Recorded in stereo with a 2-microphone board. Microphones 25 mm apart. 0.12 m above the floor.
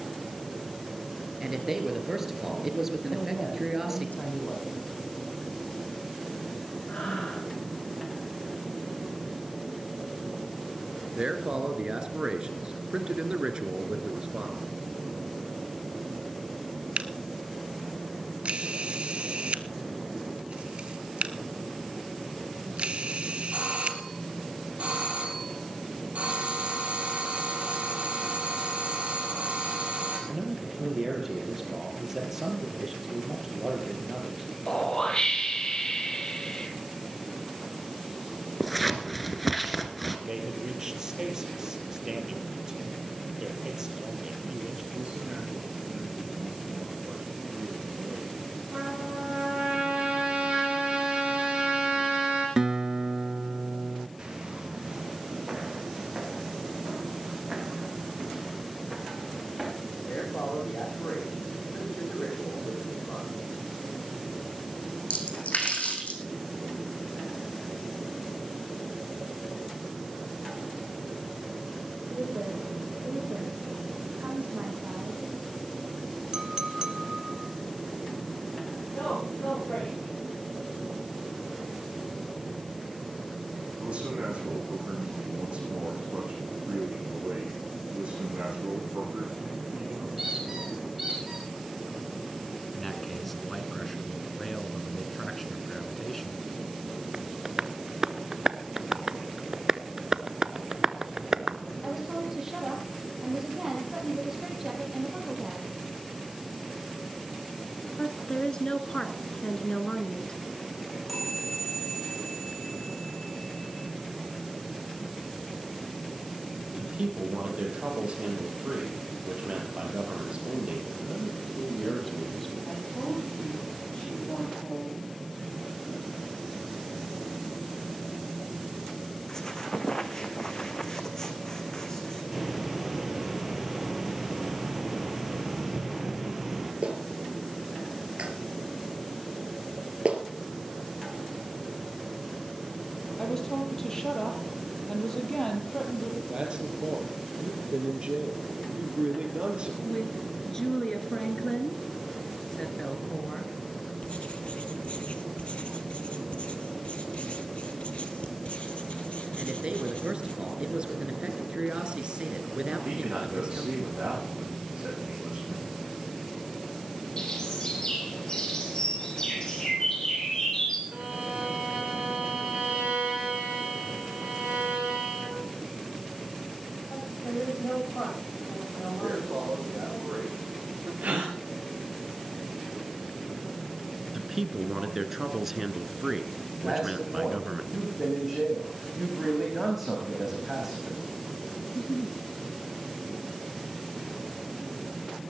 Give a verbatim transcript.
And if they were the first to fall, it was with an effect of curiosity. There follow the aspirations printed in the ritual with the respondent. Another peculiarity of this ball is that some divisions will be much larger than others. They had reached stasis, standing continuing, their faces only a few inches. There follow the aspirations, and the ritual with the response. Listen, listen, come to my side. No, no, Frank. Listen Natural programs you once more touch freely in the lake. Listen Natural programs you keep. In that case, the light pressure will prevail over the attraction of gravitation. I was told to shut up, and was again threatened with a straitjacket and a buckle tag. But there is no park and no monument. The people wanted their troubles handled free, which meant by government spending. Another peculiarity of this. I told you she won't hold. I was told to shut up, and was again threatened with a... That's the point. You've been in jail. You've really done something. With Julia Franklin, said Belcour. And if they were the first to fall, it was with an effect of curiosity sated, without he cannot go to sea without one, said an Englishman. There is no park and no monument. There follow the aspirations. The people wanted their troubles handled free, which That's meant by government. You've been in jail. You've really done something as a pacifist.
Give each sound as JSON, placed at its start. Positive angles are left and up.
{"t": 1.4, "sound": "a man speaking", "side_deg": -15, "distance_m": 2.5}
{"t": 3.1, "sound": "a man speaking", "side_deg": 75, "distance_m": 4.5}
{"t": 6.9, "sound": "breathing", "side_deg": 60, "distance_m": 5.5}
{"t": 11.2, "sound": "a man speaking", "side_deg": -40, "distance_m": 1.9}
{"t": 17.0, "sound": "a camera shutter", "side_deg": -55, "distance_m": 0.7}
{"t": 23.5, "sound": "a doorbell", "side_deg": -60, "distance_m": 5.0}
{"t": 30.3, "sound": "a man speaking", "side_deg": -15, "distance_m": 3.5}
{"t": 34.7, "sound": "a whoosh", "side_deg": 35, "distance_m": 2.0}
{"t": 38.6, "sound": "scissors", "side_deg": 0, "distance_m": 1.4}
{"t": 40.3, "sound": "a man speaking", "side_deg": -30, "distance_m": 2.5}
{"t": 44.9, "sound": "a man speaking", "side_deg": -55, "distance_m": 3.0}
{"t": 48.7, "sound": "a trumpet", "side_deg": -50, "distance_m": 5.5}
{"t": 52.6, "sound": "a guitar", "side_deg": -25, "distance_m": 0.6}
{"t": 54.2, "sound": "footsteps", "side_deg": -45, "distance_m": 4.5}
{"t": 60.0, "sound": "a man speaking", "side_deg": 75, "distance_m": 7.0}
{"t": 65.1, "sound": "a splash", "side_deg": 70, "distance_m": 3.0}
{"t": 72.1, "sound": "a woman speaking", "side_deg": -75, "distance_m": 6.5}
{"t": 76.3, "sound": "a clink", "side_deg": -35, "distance_m": 1.0}
{"t": 78.9, "sound": "a man speaking", "side_deg": 60, "distance_m": 8.0}
{"t": 83.8, "sound": "a man speaking", "side_deg": -55, "distance_m": 6.5}
{"t": 90.2, "sound": "a squeak", "side_deg": -10, "distance_m": 8.0}
{"t": 92.7, "sound": "a man speaking", "side_deg": 5, "distance_m": 1.1}
{"t": 97.1, "sound": "tapping", "side_deg": -20, "distance_m": 0.5}
{"t": 101.8, "sound": "a woman speaking", "side_deg": -20, "distance_m": 5.5}
{"t": 108.0, "sound": "a woman speaking", "side_deg": 35, "distance_m": 1.4}
{"t": 110.8, "sound": "a chime", "side_deg": 5, "distance_m": 8.0}
{"t": 116.7, "sound": "a man speaking", "side_deg": -50, "distance_m": 4.5}
{"t": 121.0, "sound": "a man speaking", "side_deg": 10, "distance_m": 4.5}
{"t": 122.7, "sound": "a woman speaking", "side_deg": 45, "distance_m": 8.5}
{"t": 129.3, "sound": "a squeak", "side_deg": 30, "distance_m": 1.4}
{"t": 132.3, "sound": "a hiss", "side_deg": -10, "distance_m": 3.5}
{"t": 136.8, "sound": "a clap", "side_deg": -55, "distance_m": 2.0}
{"t": 143.2, "sound": "a woman speaking", "side_deg": 20, "distance_m": 3.0}
{"t": 146.3, "sound": "a man speaking", "side_deg": -45, "distance_m": 3.0}
{"t": 149.8, "sound": "a woman speaking", "side_deg": 25, "distance_m": 2.0}
{"t": 154.0, "sound": "writing", "side_deg": 55, "distance_m": 1.5}
{"t": 159.4, "sound": "a man speaking", "side_deg": -45, "distance_m": 1.7}
{"t": 162.8, "sound": "a man speaking", "side_deg": -40, "distance_m": 5.5}
{"t": 167.2, "sound": "a bird", "side_deg": 35, "distance_m": 5.0}
{"t": 170.9, "sound": "a violin", "side_deg": -70, "distance_m": 8.0}
{"t": 176.9, "sound": "a woman speaking", "side_deg": 80, "distance_m": 10.0}
{"t": 179.0, "sound": "a man speaking", "side_deg": -75, "distance_m": 7.0}
{"t": 181.0, "sound": "a gasp", "side_deg": -85, "distance_m": 5.0}
{"t": 184.1, "sound": "a man speaking", "side_deg": -15, "distance_m": 1.2}
{"t": 186.6, "sound": "a man speaking", "side_deg": -5, "distance_m": 7.0}
{"t": 191.6, "sound": "a giggle", "side_deg": 45, "distance_m": 0.7}